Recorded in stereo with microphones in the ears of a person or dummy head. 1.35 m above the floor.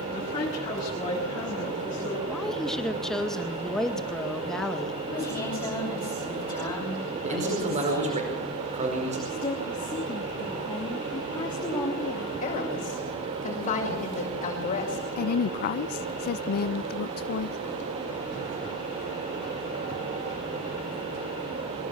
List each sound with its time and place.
0.1 s a woman speaking: 20° left (ahead or behind), 10 m; by 2.2 s 25° left (ahead or behind), 9 m
2.3 s a woman speaking: centre (ahead or behind), 1.9 m
5.1 s a woman speaking: 30° left (ahead or behind), 8.5 m
7.2 s a man speaking: 35° right (ahead or behind), 4.5 m
9.3 s a woman speaking: 30° left (ahead or behind), 3 m
12.4 s a woman speaking: 45° left (ahead or behind), 6 m
15.2 s a woman speaking: 55° left (ahead or behind), 0.6 m